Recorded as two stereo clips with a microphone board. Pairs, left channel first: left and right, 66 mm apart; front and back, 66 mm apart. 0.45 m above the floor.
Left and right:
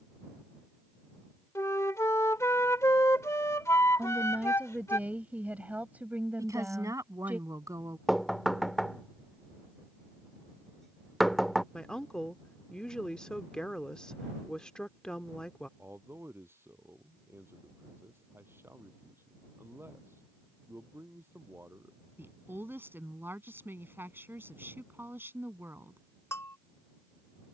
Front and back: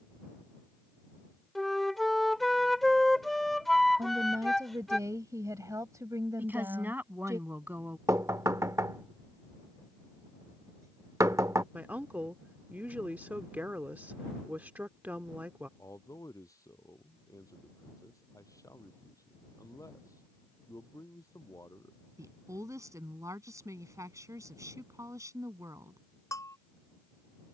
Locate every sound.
1.6 s a flute: 85° left
4.0 s a woman speaking: 155° right
6.4 s a woman speaking: 120° right
8.1 s knocking: straight behind
11.7 s a woman speaking: 155° left
15.8 s a man speaking: 35° right
22.2 s a woman speaking: 145° right
26.3 s a bell: 40° left